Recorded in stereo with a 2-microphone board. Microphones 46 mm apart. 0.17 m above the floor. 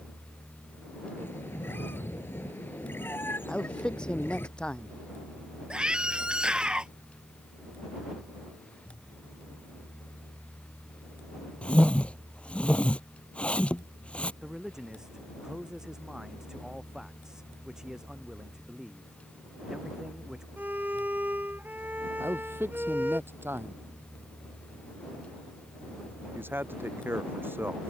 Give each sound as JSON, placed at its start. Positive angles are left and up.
{"t": 1.2, "sound": "a squeak", "side_deg": 55}
{"t": 3.5, "sound": "a man speaking", "side_deg": 20}
{"t": 5.7, "sound": "a scream", "side_deg": -20}
{"t": 11.6, "sound": "a whoosh", "side_deg": 25}
{"t": 14.4, "sound": "a man speaking", "side_deg": -15}
{"t": 20.6, "sound": "a violin", "side_deg": -40}
{"t": 22.2, "sound": "a man speaking", "side_deg": -60}
{"t": 26.4, "sound": "a man speaking", "side_deg": -50}